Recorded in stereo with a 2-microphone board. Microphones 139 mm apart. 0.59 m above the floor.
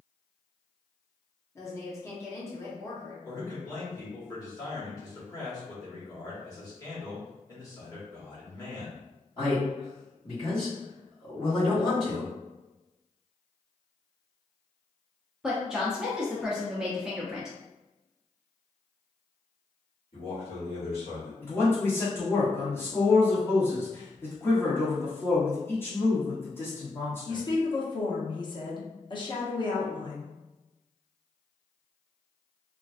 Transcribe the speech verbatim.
or who can blame people for desiring to suppress what they regard as a scandal in the sight of God and man. because well, I don't want to. Once we set to work on the scores of hoses that quivered over the floor with each move of the distant monster. You speak of a form, he said, a shadowy outline.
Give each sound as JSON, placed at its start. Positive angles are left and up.
{"t": 1.6, "sound": "a woman speaking", "side_deg": 20, "distance_m": 0.9}
{"t": 3.2, "sound": "a man speaking", "side_deg": 25, "distance_m": 1.3}
{"t": 9.4, "sound": "a man speaking", "side_deg": 30, "distance_m": 1.6}
{"t": 15.4, "sound": "a woman speaking", "side_deg": -5, "distance_m": 0.6}
{"t": 20.1, "sound": "a man speaking", "side_deg": 45, "distance_m": 1.7}
{"t": 21.4, "sound": "a man speaking", "side_deg": 15, "distance_m": 1.0}
{"t": 27.3, "sound": "a woman speaking", "side_deg": 35, "distance_m": 0.7}